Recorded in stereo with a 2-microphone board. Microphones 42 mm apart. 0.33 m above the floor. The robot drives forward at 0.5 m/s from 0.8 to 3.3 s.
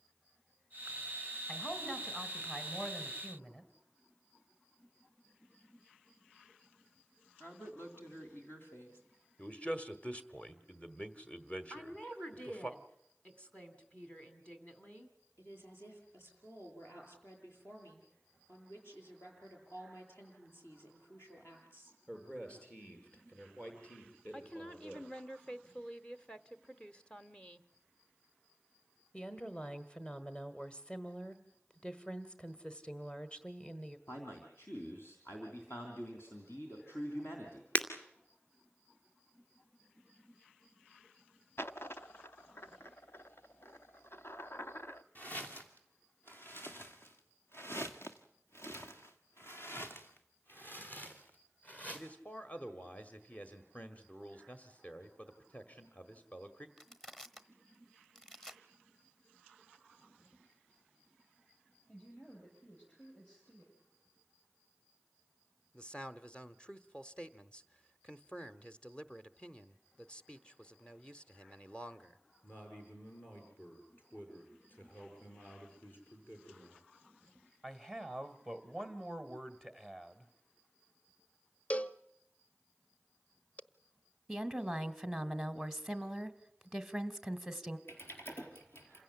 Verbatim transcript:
I hope not to occupy more than a few minutes. Robert looked at her eager face. It was just at this point in the Minx adventure. I never did, exclaimed Peter indignantly. It is as if a scroll were outspread before me, on which is a record of all my tendencies and crucial acts. Her breast heaved, and her white teeth bit. I cannot even render faithfully the effect it produced on me. The underlying phenomena were similar, the difference consisting largely in the... If I might choose, I would be found doing some deed of true humanity. It is far otherwise if he has infringed the rules necessary for the protection of his fellow creatures. And you know that he is true as steel. The sound of his own truthful statements confirmed his deliberate opinion that speech was of no use to him any longer. Not even the nightbird twittered to help him out of his predicament. I have but one more word to add. The underlying phenomena were similar, the difference consisting...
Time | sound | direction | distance
1.5 | a man speaking | 20° left (ahead or behind) | 3 m
7.4 | a woman speaking | 65° left (ahead or behind) | 3 m
9.4 | a man speaking | 30° left (ahead or behind) | 1.4 m
11.7 | a woman speaking | 30° left (ahead or behind) | 2.5 m
15.4 | a woman speaking | 70° left (ahead or behind) | 8.5 m
22.1 | a man speaking | 30° left (ahead or behind) | 6.5 m
24.3 | a woman speaking | 25° left (ahead or behind) | 0.9 m
29.1 | a woman speaking | 25° left (ahead or behind) | 1.3 m
34.1 | a man speaking | 70° left (ahead or behind) | 3 m
37.8 | breaking glass | 35° left (ahead or behind) | 2.5 m
41.6 | a dropped coin | 70° left (ahead or behind) | 0.6 m
45.1 | footsteps | 40° left (ahead or behind) | 3.5 m
51.9 | a man speaking | 40° left (ahead or behind) | 1.3 m
56.8 | crushing | 15° left (ahead or behind) | 1.3 m
61.9 | a woman speaking | 30° left (ahead or behind) | 9.5 m
65.7 | a man speaking | 25° left (ahead or behind) | 0.9 m
72.4 | a man speaking | 50° left (ahead or behind) | 7 m
77.6 | a man speaking | 10° left (ahead or behind) | 1.8 m
81.7 | a cowbell | 35° left (ahead or behind) | 0.6 m
84.3 | a woman speaking | centre (ahead or behind) | 1.2 m
87.9 | typing on a keyboard | 65° left (ahead or behind) | 4 m